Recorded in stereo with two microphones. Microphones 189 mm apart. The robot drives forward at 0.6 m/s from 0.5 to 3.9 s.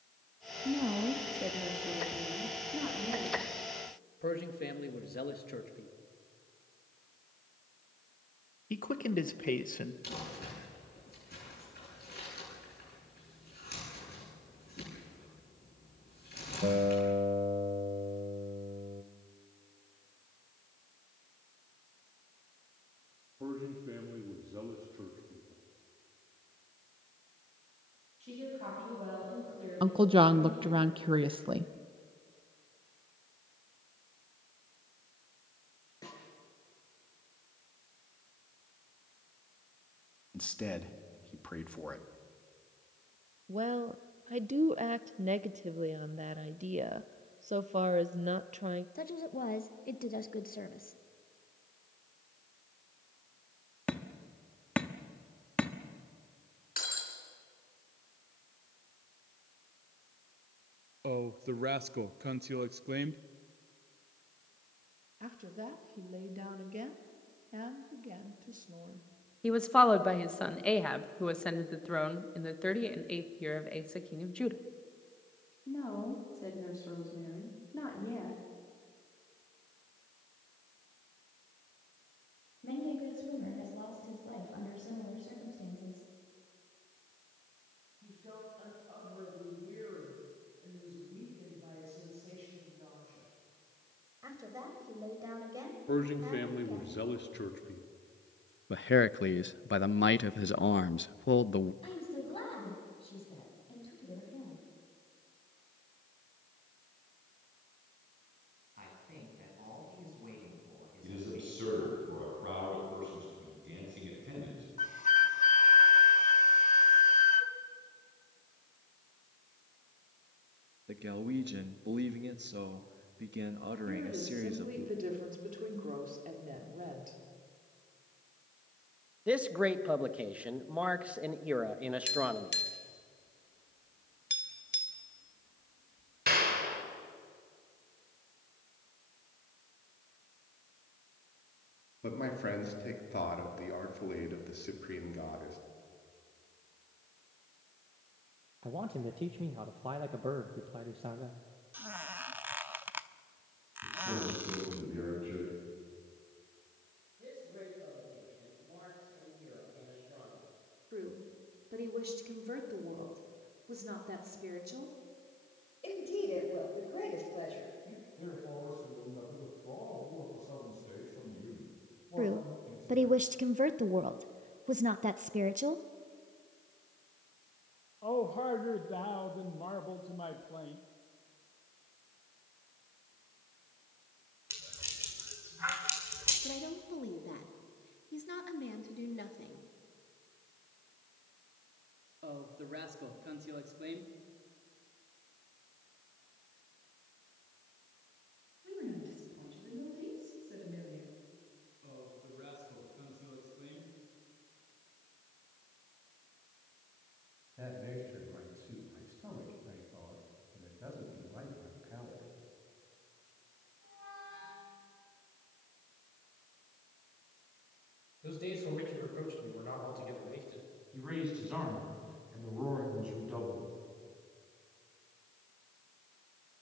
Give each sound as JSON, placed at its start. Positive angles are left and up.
{"t": 0.7, "sound": "a woman speaking", "side_deg": -20, "distance_m": 2.0}
{"t": 4.2, "sound": "a man speaking", "side_deg": 55, "distance_m": 2.0}
{"t": 8.7, "sound": "a man speaking", "side_deg": 45, "distance_m": 1.2}
{"t": 10.0, "sound": "crumpling", "side_deg": 55, "distance_m": 9.5}
{"t": 16.6, "sound": "a guitar", "side_deg": -55, "distance_m": 1.3}
{"t": 23.4, "sound": "a man speaking", "side_deg": -20, "distance_m": 2.5}
{"t": 28.2, "sound": "a woman speaking", "side_deg": -35, "distance_m": 8.5}
{"t": 29.8, "sound": "a woman speaking", "side_deg": -30, "distance_m": 0.7}
{"t": 36.0, "sound": "a snare drum", "side_deg": 20, "distance_m": 7.5}
{"t": 40.3, "sound": "a man speaking", "side_deg": 5, "distance_m": 1.6}
{"t": 43.5, "sound": "a woman speaking", "side_deg": -40, "distance_m": 0.6}
{"t": 49.0, "sound": "a woman speaking", "side_deg": 50, "distance_m": 1.2}
{"t": 53.9, "sound": "hammering", "side_deg": 5, "distance_m": 1.1}
{"t": 56.8, "sound": "breaking glass", "side_deg": 50, "distance_m": 5.0}
{"t": 61.0, "sound": "a man speaking", "side_deg": -60, "distance_m": 0.6}
{"t": 65.2, "sound": "a woman speaking", "side_deg": -45, "distance_m": 2.0}
{"t": 69.4, "sound": "a woman speaking", "side_deg": 5, "distance_m": 1.3}
{"t": 75.7, "sound": "a woman speaking", "side_deg": 20, "distance_m": 3.5}
{"t": 82.6, "sound": "a woman speaking", "side_deg": 80, "distance_m": 6.0}
{"t": 88.0, "sound": "a woman speaking", "side_deg": -35, "distance_m": 8.0}
{"t": 94.2, "sound": "a woman speaking", "side_deg": -20, "distance_m": 5.0}
{"t": 95.9, "sound": "a man speaking", "side_deg": 65, "distance_m": 2.0}
{"t": 98.7, "sound": "a man speaking", "side_deg": 80, "distance_m": 0.5}
{"t": 101.8, "sound": "a woman speaking", "side_deg": 30, "distance_m": 9.0}
{"t": 108.8, "sound": "a man speaking", "side_deg": -50, "distance_m": 8.0}
{"t": 111.0, "sound": "a man speaking", "side_deg": -80, "distance_m": 8.0}
{"t": 114.8, "sound": "a flute", "side_deg": 40, "distance_m": 1.3}
{"t": 120.9, "sound": "a man speaking", "side_deg": -70, "distance_m": 1.3}
{"t": 123.9, "sound": "a woman speaking", "side_deg": -45, "distance_m": 3.5}
{"t": 129.3, "sound": "a man speaking", "side_deg": -5, "distance_m": 1.1}
{"t": 132.1, "sound": "tapping", "side_deg": 70, "distance_m": 1.8}
{"t": 136.3, "sound": "a clap", "side_deg": -55, "distance_m": 3.0}
{"t": 142.0, "sound": "a man speaking", "side_deg": 60, "distance_m": 3.5}
{"t": 148.6, "sound": "a man speaking", "side_deg": -30, "distance_m": 1.1}
{"t": 151.7, "sound": "a squeak", "side_deg": -10, "distance_m": 0.6}
{"t": 153.8, "sound": "a man speaking", "side_deg": -35, "distance_m": 9.5}
{"t": 157.2, "sound": "a man speaking", "side_deg": -50, "distance_m": 8.0}
{"t": 160.9, "sound": "a woman speaking", "side_deg": -60, "distance_m": 3.5}
{"t": 165.8, "sound": "a woman speaking", "side_deg": 35, "distance_m": 5.0}
{"t": 167.8, "sound": "a man speaking", "side_deg": 35, "distance_m": 5.5}
{"t": 172.2, "sound": "a woman speaking", "side_deg": -40, "distance_m": 0.8}
{"t": 178.0, "sound": "a man speaking", "side_deg": 30, "distance_m": 1.1}
{"t": 184.5, "sound": "a rattle", "side_deg": -15, "distance_m": 4.0}
{"t": 186.4, "sound": "a woman speaking", "side_deg": 65, "distance_m": 2.5}
{"t": 192.2, "sound": "a man speaking", "side_deg": -60, "distance_m": 2.5}
{"t": 198.6, "sound": "a woman speaking", "side_deg": -80, "distance_m": 9.0}
{"t": 201.8, "sound": "a man speaking", "side_deg": -70, "distance_m": 9.5}
{"t": 207.6, "sound": "a man speaking", "side_deg": -15, "distance_m": 7.0}
{"t": 213.8, "sound": "a squeak", "side_deg": -80, "distance_m": 6.0}
{"t": 218.2, "sound": "a man speaking", "side_deg": 55, "distance_m": 6.5}
{"t": 220.9, "sound": "a man speaking", "side_deg": -5, "distance_m": 10.0}